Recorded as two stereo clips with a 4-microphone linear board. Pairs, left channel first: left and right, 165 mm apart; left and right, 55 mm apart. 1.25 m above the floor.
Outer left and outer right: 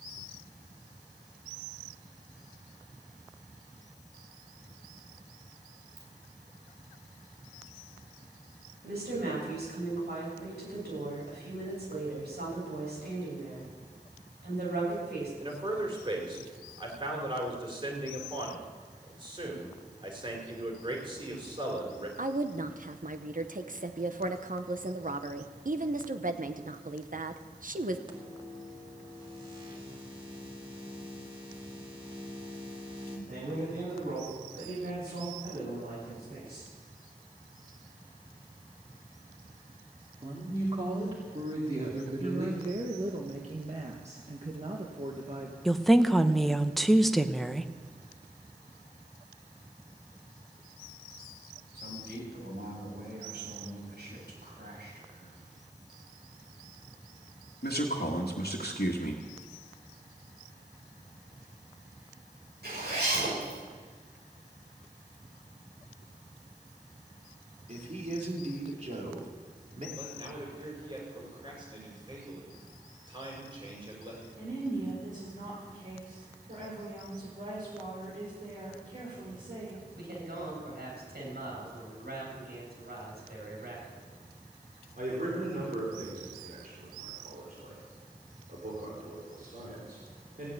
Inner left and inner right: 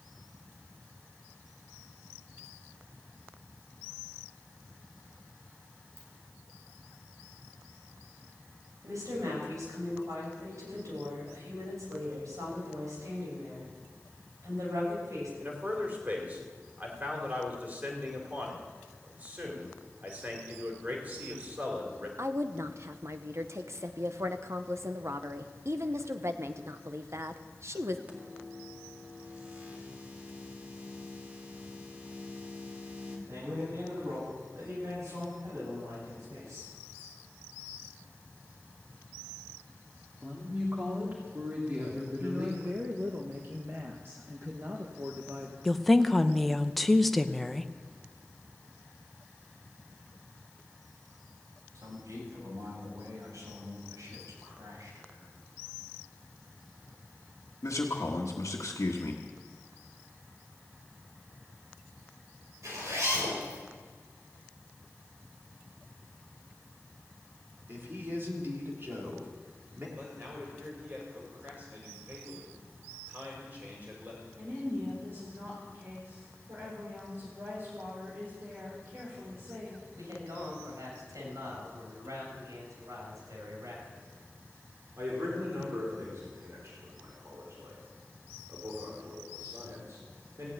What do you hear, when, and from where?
6.0 s a ringtone: 60° right (ahead or behind), 8 m
8.8 s a woman speaking: 80° right, 7.5 m
15.4 s a man speaking: 30° right (ahead or behind), 3.5 m
22.2 s a woman speaking: 55° right (ahead or behind), 1.0 m
28.1 s a microwave: 30° right (ahead or behind), 2.5 m
33.3 s a man speaking: 65° right (ahead or behind), 9.5 m
40.2 s a woman speaking: 40° right (ahead or behind), 2.5 m
42.2 s a woman speaking: 45° right (ahead or behind), 1.4 m
45.6 s a woman speaking: centre (ahead or behind), 0.8 m
51.8 s a man speaking: 80° right, 6.5 m
57.6 s a man speaking: 70° left (ahead or behind), 1.5 m
62.6 s a zipper: 75° right (ahead or behind), 7 m
67.7 s a man speaking: 45° right (ahead or behind), 3 m
70.0 s a man speaking: 35° right (ahead or behind), 6 m
74.4 s a woman speaking: 55° right (ahead or behind), 5 m
80.0 s a man speaking: 75° right (ahead or behind), 6.5 m
85.0 s a man speaking: 60° right (ahead or behind), 4 m